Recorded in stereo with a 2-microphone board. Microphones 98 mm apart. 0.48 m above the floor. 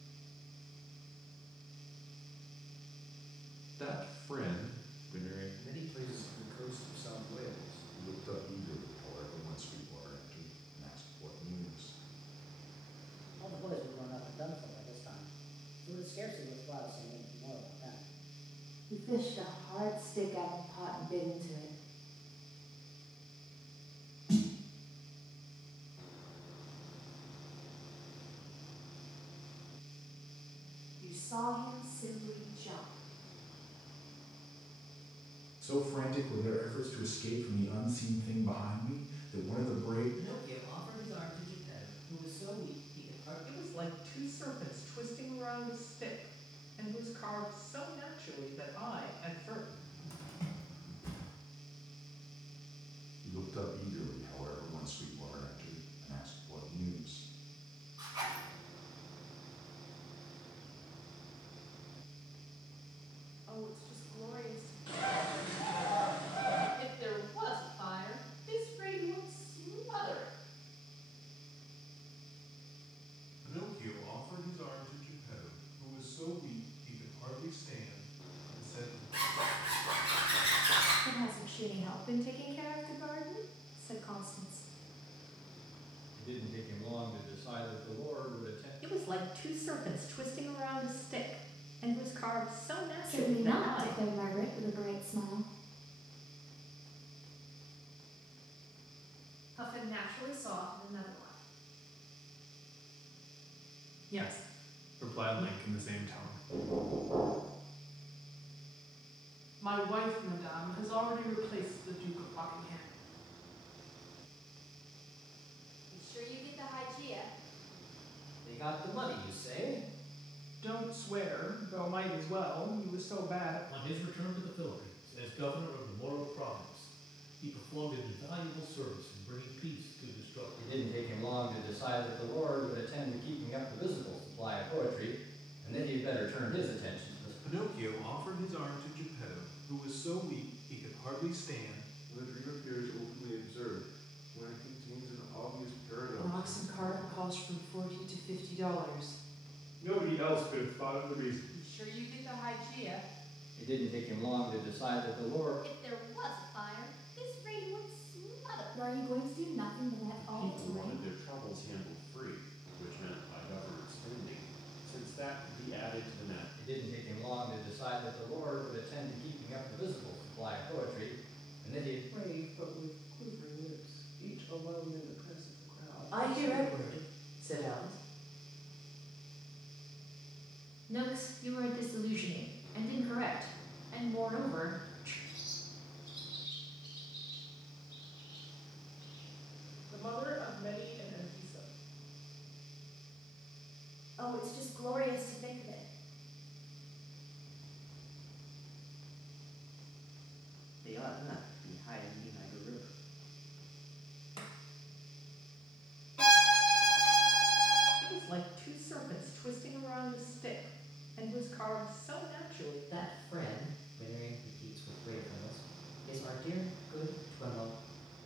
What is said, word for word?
That friend, Gwynerig. Many places on the coast of South Wales. He looked up eagerly, however, when Sweetwater entered and asked what news. All the boys were grown up and done for by this time. It would scarcely worthwhile saying anything more about that. He fished a hard stick out of the pot and bit into it. You saw him simply jump. So frantic were their efforts to escape from the unseen thing behind me that one of the brave... Pinocchio offered his arm to Geppetto, who was so weak he could hardly... It was like two serpents twisting around a stick, and it was carved so naturally that I, at first... He looked up eagerly, however, when Sweetwater entered and asked what news. Oh, it's just glorious. If there was a fire, this rain would smother it. Pinocchio offered his arm to Geppetto, who was so weak he could hardly stand, and said, "And hasn't Shooty Help been taking care of the garden?" said Constance. It didn't take him long to decide that the Lord would attend. It was like two serpents twisting around a stick, and it was carved so naturally. Certainly not, declared Margaret with a bright smile. Puffin naturally soft and another one. Yes, replied Link in the same tone. My wife, madame, has already replaced the Duke of Buckingham. You sure you get the Hygeia? They got the money, you say? Don't swear, though might as well. He was so bad. On his return to the Philippines, as governor of the Moro province, he performed an invaluable service in bringing peace to the struggle. It didn't take him long to decide that the Lord would attend to keeping up the visible supply of poetry, and then he'd better turn his attention to the... Pinocchio offered his arm to Geppetto, who was so weak he could hardly stand. The dream appears openly observed, when it contains an obvious paradox. An oxen cart cost from forty to fifty dollars. Nobody else could have thought of the reason. You sure you get the Hygeia? It didn't take him long to decide that the Lord... If there was a fire, this rain would smother. But are you going to do nothing but let all the rain? People wanted their troubles handled free, which meant by government spending, since that could be added to the net. It didn't take him long to decide that the Lord would attend to keeping up the visible supply of poetry, and that he'd... Brave, but with quivering lips, each alone in the press of the crowd. I hear Edward, said Alice. Nooks, you were disillusioning and incorrect, and moreover, the mother of many an empty son. Oh, it's just glorious to think of it. They ought not to be hiding behind a river. It was like two serpents twisting around a stick, and was carved so naturally. That friend, Gwynerig repeats with great earnestness, is our dear, good Twemlow,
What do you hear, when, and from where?
3.8 s a man speaking: centre (ahead or behind), 0.7 m
5.6 s a man speaking: 20° left (ahead or behind), 0.9 m
8.0 s a man speaking: 5° left (ahead or behind), 0.9 m
13.4 s a man speaking: 15° right (ahead or behind), 0.8 m
18.9 s a woman speaking: 25° right (ahead or behind), 1.3 m
24.3 s a snare drum: centre (ahead or behind), 0.9 m
31.0 s a woman speaking: 55° right (ahead or behind), 1.3 m
35.6 s a man speaking: 30° left (ahead or behind), 1.5 m
40.2 s a man speaking: 30° right (ahead or behind), 1.6 m
43.5 s a woman speaking: centre (ahead or behind), 1.3 m
49.7 s a cupboard door: 30° left (ahead or behind), 0.7 m
53.2 s a man speaking: 5° right (ahead or behind), 1.3 m
58.0 s a zipper: 45° right (ahead or behind), 1.0 m
63.5 s a woman speaking: 5° right (ahead or behind), 0.8 m
64.9 s a bird: 60° left (ahead or behind), 0.7 m
66.8 s a woman speaking: 30° left (ahead or behind), 1.4 m
73.4 s a man speaking: 25° left (ahead or behind), 1.4 m
79.1 s a zipper: 85° right, 1.4 m
81.0 s a woman speaking: 20° left (ahead or behind), 0.7 m
86.2 s a man speaking: 10° right (ahead or behind), 0.7 m
88.8 s a woman speaking: 10° right (ahead or behind), 0.7 m
93.0 s a woman speaking: 5° right (ahead or behind), 0.9 m
99.5 s a woman speaking: 35° right (ahead or behind), 1.5 m
104.1 s a woman speaking: 20° right (ahead or behind), 0.7 m
106.5 s knocking: 25° right (ahead or behind), 1.2 m
109.6 s a woman speaking: 15° right (ahead or behind), 1.2 m
115.9 s a woman speaking: 20° left (ahead or behind), 1.0 m
118.4 s a man speaking: 25° left (ahead or behind), 1.1 m
120.6 s a woman speaking: 25° right (ahead or behind), 0.7 m
123.7 s a man speaking: 35° left (ahead or behind), 1.8 m
130.6 s a man speaking: 40° left (ahead or behind), 1.4 m
137.4 s a man speaking: 5° right (ahead or behind), 0.9 m
142.1 s a man speaking: 30° left (ahead or behind), 1.1 m
146.2 s a woman speaking: 5° right (ahead or behind), 0.9 m
149.8 s a man speaking: 50° right (ahead or behind), 1.6 m
151.5 s a woman speaking: 5° left (ahead or behind), 0.8 m
153.6 s a man speaking: 20° left (ahead or behind), 0.7 m
155.6 s a woman speaking: 5° left (ahead or behind), 0.7 m
158.7 s a woman speaking: 35° right (ahead or behind), 1.1 m
160.1 s a man speaking: 45° left (ahead or behind), 1.0 m
166.6 s a man speaking: 10° right (ahead or behind), 1.6 m
172.1 s a woman speaking: 60° right (ahead or behind), 1.5 m
176.1 s a woman speaking: 25° right (ahead or behind), 1.1 m
180.9 s a woman speaking: 25° right (ahead or behind), 0.9 m
185.3 s a bird: 45° left (ahead or behind), 1.0 m
189.9 s a woman speaking: 15° left (ahead or behind), 1.1 m
194.2 s a woman speaking: 25° left (ahead or behind), 1.2 m
200.8 s a man speaking: 20° left (ahead or behind), 0.7 m
204.4 s chopping: 75° left (ahead or behind), 0.8 m
206.2 s a violin: 15° left (ahead or behind), 0.9 m
208.0 s a woman speaking: 20° left (ahead or behind), 0.9 m
212.9 s a man speaking: 45° left (ahead or behind), 1.1 m